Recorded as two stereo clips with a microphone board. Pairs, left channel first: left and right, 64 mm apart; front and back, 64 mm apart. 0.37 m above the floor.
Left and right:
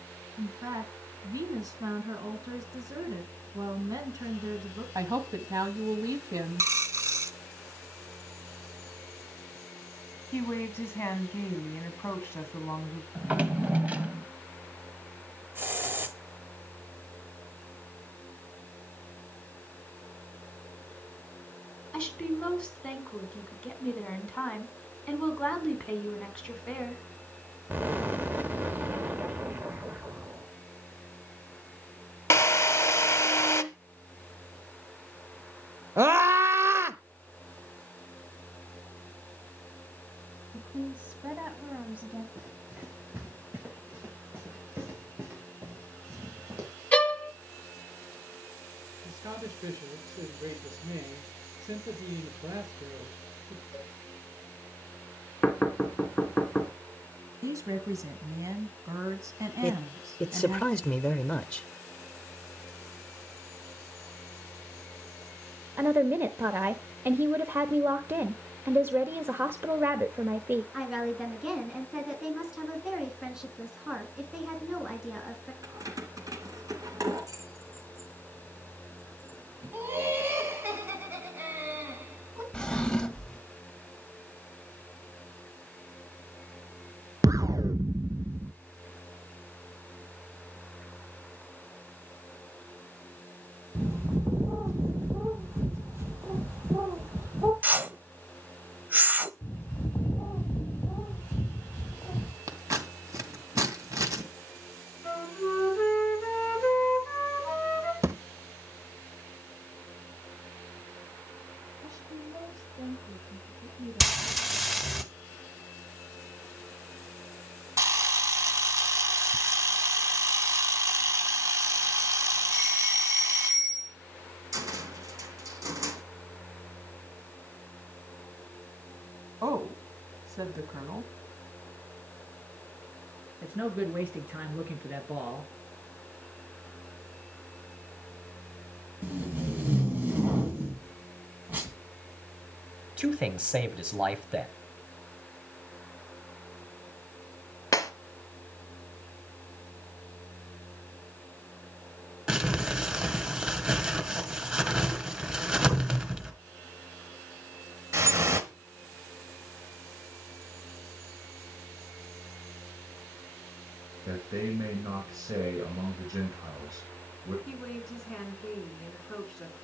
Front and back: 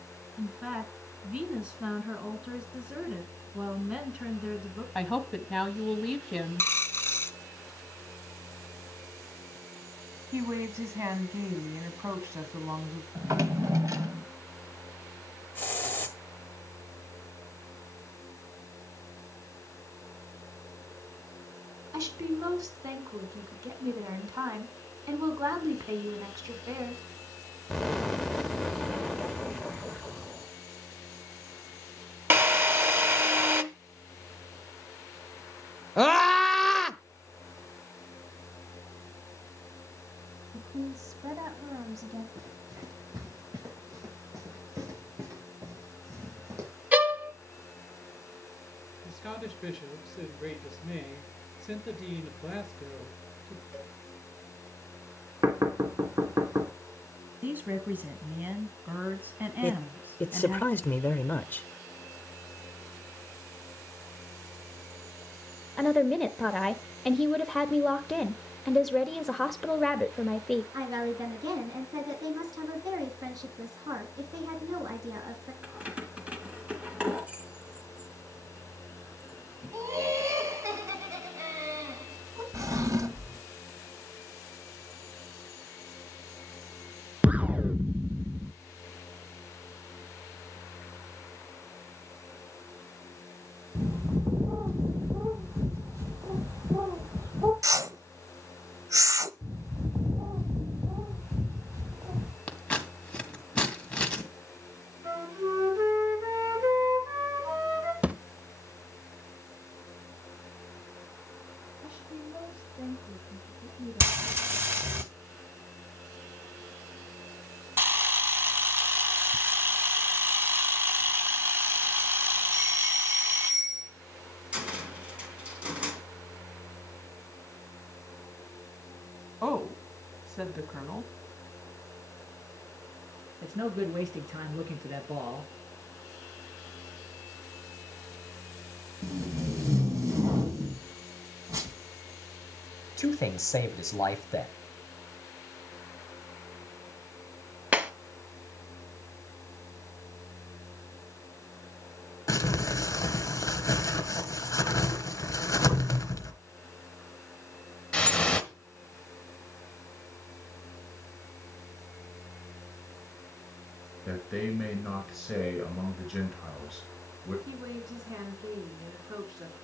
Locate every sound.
0.4 s a woman speaking: 110° right, 4.5 m
5.0 s a woman speaking: 85° right, 2.5 m
6.6 s a dropped coin: 50° right, 0.8 m
10.3 s a woman speaking: 140° left, 2.5 m
13.2 s a drawer: 155° right, 1.4 m
15.6 s a hiss: 50° right, 1.5 m
21.9 s a woman speaking: 160° left, 3.5 m
27.7 s an explosion: 85° right, 1.6 m
32.3 s a drill: 130° left, 1.0 m
36.0 s a scream: 85° right, 1.0 m
40.5 s a woman speaking: 155° right, 3 m
42.4 s running footsteps: 155° right, 9.5 m; by 46.7 s 140° right, 7.5 m
46.9 s a violin: 140° left, 1.1 m
49.0 s a man speaking: 100° right, 5 m
53.7 s a cowbell: 115° right, 6.5 m
55.4 s knocking: 165° left, 3 m
57.4 s a woman speaking: 120° right, 2.5 m
59.6 s a man speaking: 25° left, 0.9 m
65.8 s a woman speaking: 85° right, 0.9 m
70.7 s a woman speaking: 170° right, 5 m
75.6 s keys jangling: 110° right, 2.5 m
79.7 s laughter: 145° right, 4 m
82.5 s a drawer: 165° left, 1.3 m
87.2 s an explosion: 110° right, 0.7 m
93.8 s a bird: 140° right, 4 m
97.6 s a whoosh: 150° right, 0.6 m
99.4 s a bird: 145° left, 4 m
102.5 s scissors: 70° right, 2.5 m
105.0 s a flute: 165° left, 4 m
108.0 s a thud: 115° right, 0.6 m
111.8 s a woman speaking: 110° right, 5.5 m
114.0 s frying: straight behind, 1.7 m
117.8 s a camera shutter: 130° right, 1.6 m
122.5 s a doorbell: 170° right, 5 m
124.5 s a cupboard door: 110° right, 3.5 m
129.4 s a woman speaking: 100° right, 2.5 m
133.4 s a man speaking: 155° right, 4.5 m
139.0 s tape being pulled: 150° right, 3 m
143.0 s a man speaking: 25° right, 1.9 m
147.7 s breaking glass: 115° left, 1.2 m
152.3 s crumpling: 15° right, 2 m
157.9 s dripping: 70° right, 1.3 m
164.1 s a man speaking: 95° right, 4.5 m
167.5 s a woman speaking: 170° left, 4.5 m